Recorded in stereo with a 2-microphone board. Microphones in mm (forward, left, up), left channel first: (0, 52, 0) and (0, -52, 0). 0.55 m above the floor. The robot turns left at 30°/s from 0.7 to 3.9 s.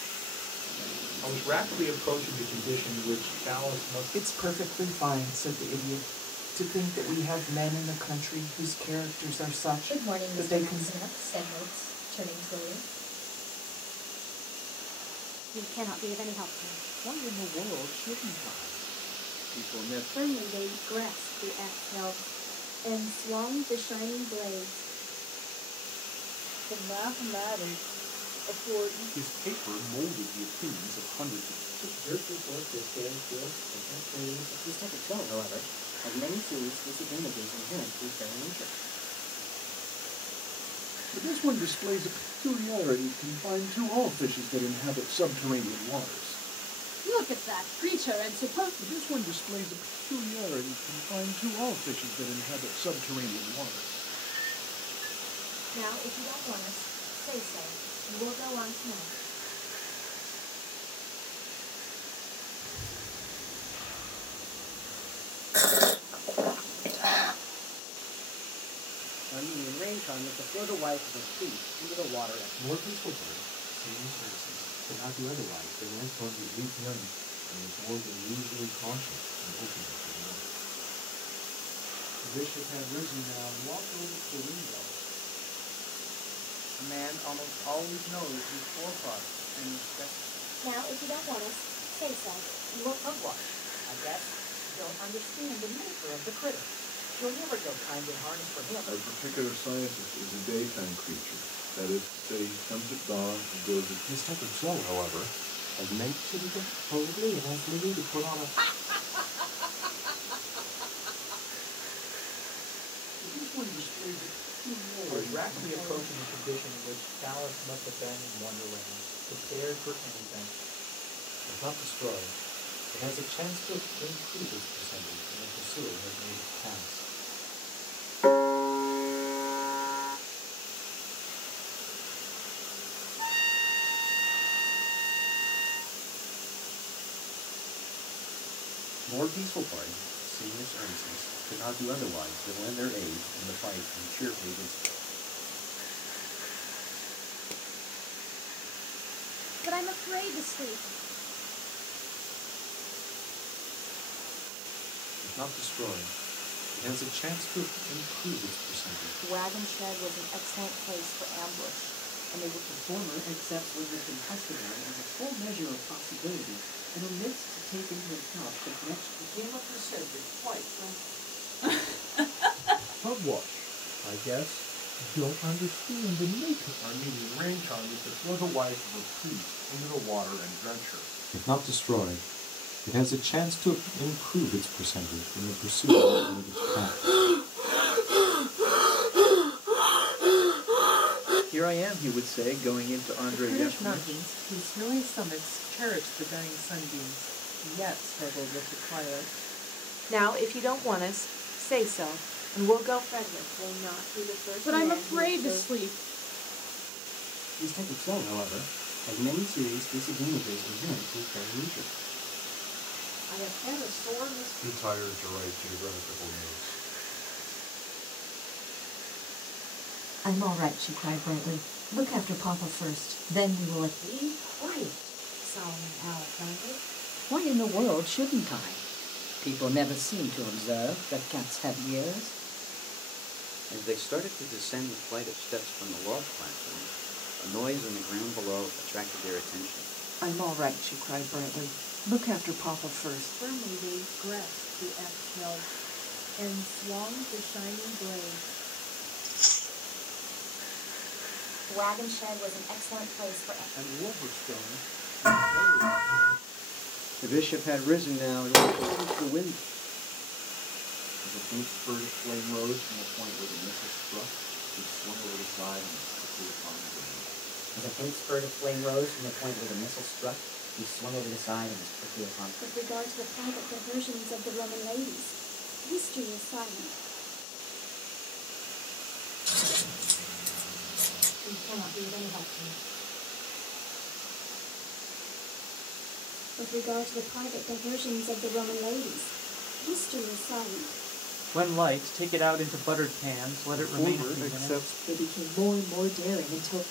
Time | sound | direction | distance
1.2 | a man speaking | 5° right | 1.6 m
4.1 | a woman speaking | 30° right (ahead or behind) | 1.6 m
9.9 | a woman speaking | 60° right (ahead or behind) | 2.5 m
15.5 | a woman speaking | centre (ahead or behind) | 0.6 m
17.0 | a man speaking | 10° left (ahead or behind) | 0.7 m
20.1 | a woman speaking | 40° right (ahead or behind) | 1.5 m
26.7 | a woman speaking | 65° right (ahead or behind) | 2.5 m
29.1 | a man speaking | 30° right (ahead or behind) | 1.1 m
31.8 | a man speaking | 5° left (ahead or behind) | 1.6 m
34.6 | a man speaking | 15° left (ahead or behind) | 1.0 m
41.1 | a man speaking | 40° right (ahead or behind) | 1.0 m
47.0 | a woman speaking | 45° right (ahead or behind) | 1.1 m
48.8 | a man speaking | 5° right (ahead or behind) | 0.7 m
54.1 | a clink | 65° right (ahead or behind) | 2.5 m
55.7 | a woman speaking | 70° right (ahead or behind) | 1.8 m
62.6 | a child speaking | 45° right (ahead or behind) | 1.3 m
65.5 | a gasp | 30° right (ahead or behind) | 0.9 m
69.3 | a man speaking | 25° right (ahead or behind) | 1.0 m
72.6 | a man speaking | 70° right (ahead or behind) | 3 m
76.2 | a man speaking | 60° right (ahead or behind) | 2.5 m
82.2 | a man speaking | 75° right (ahead or behind) | 3 m
86.8 | a man speaking | 25° left (ahead or behind) | 0.9 m
90.6 | a woman speaking | 45° right (ahead or behind) | 2.5 m
93.0 | a man speaking | 70° right (ahead or behind) | 2.5 m
98.9 | a man speaking | 40° right (ahead or behind) | 1.6 m
104.1 | a man speaking | 30° right (ahead or behind) | 1.1 m
106.2 | a woman speaking | 55° right (ahead or behind) | 2.5 m
108.6 | laughter | 65° right (ahead or behind) | 2.5 m
113.2 | a man speaking | 75° right (ahead or behind) | 3 m
115.1 | a man speaking | 45° right (ahead or behind) | 1.7 m
121.5 | a man speaking | 70° right (ahead or behind) | 3 m
128.2 | a piano | 10° left (ahead or behind) | 1.2 m
133.2 | a trumpet | 45° right (ahead or behind) | 1.1 m
139.1 | a man speaking | 30° left (ahead or behind) | 1.2 m
144.8 | a finger snap | 15° left (ahead or behind) | 0.6 m
149.7 | a woman speaking | 30° right (ahead or behind) | 0.7 m
155.2 | a man speaking | centre (ahead or behind) | 1.2 m
159.2 | a woman speaking | 30° right (ahead or behind) | 0.6 m
162.7 | a man speaking | 10° right (ahead or behind) | 1.3 m
169.2 | a woman speaking | 50° right (ahead or behind) | 2.5 m
171.6 | a giggle | 75° right (ahead or behind) | 2.5 m
173.0 | a man speaking | 45° right (ahead or behind) | 1.8 m
176.8 | a man speaking | 55° right (ahead or behind) | 2 m
181.3 | a man speaking | 40° left (ahead or behind) | 0.9 m
185.9 | breathing | 55° right (ahead or behind) | 0.6 m
191.5 | a man speaking | 5° left (ahead or behind) | 1.1 m
193.3 | a woman speaking | 30° right (ahead or behind) | 1.4 m
200.1 | a woman speaking | 5° left (ahead or behind) | 0.7 m
203.1 | a woman speaking | 25° right (ahead or behind) | 1.3 m
204.7 | a woman speaking | 15° left (ahead or behind) | 0.8 m
207.6 | a man speaking | 30° left (ahead or behind) | 1.2 m
213.3 | a woman speaking | 50° right (ahead or behind) | 1.4 m
214.6 | a man speaking | 30° right (ahead or behind) | 1.6 m
220.2 | a woman speaking | 45° right (ahead or behind) | 2 m
224.0 | a woman speaking | 45° right (ahead or behind) | 2 m
227.3 | a man speaking | 5° left (ahead or behind) | 0.8 m
233.7 | a man speaking | 5° left (ahead or behind) | 0.7 m
240.2 | a woman speaking | 30° right (ahead or behind) | 0.8 m
243.4 | a woman speaking | 20° right (ahead or behind) | 0.9 m
249.2 | chewing | 65° right (ahead or behind) | 3 m
251.7 | a woman speaking | 40° right (ahead or behind) | 1.7 m
253.8 | a man speaking | 35° right (ahead or behind) | 1.0 m
255.2 | an alarm | 25° right (ahead or behind) | 2 m
257.2 | a man speaking | 10° left (ahead or behind) | 0.8 m
258.5 | breaking glass | centre (ahead or behind) | 0.5 m
261.2 | a man speaking | 30° right (ahead or behind) | 1.5 m
267.8 | a man speaking | 20° left (ahead or behind) | 1.3 m
272.6 | a woman speaking | 10° right (ahead or behind) | 1.5 m
279.5 | scissors | 55° right (ahead or behind) | 1.6 m
281.4 | a woman speaking | 70° right (ahead or behind) | 2 m
286.6 | a woman speaking | 75° right (ahead or behind) | 2.5 m
291.5 | a man speaking | 40° right (ahead or behind) | 0.9 m
293.8 | a man speaking | 25° left (ahead or behind) | 0.6 m
295.1 | a woman speaking | 40° left (ahead or behind) | 1.0 m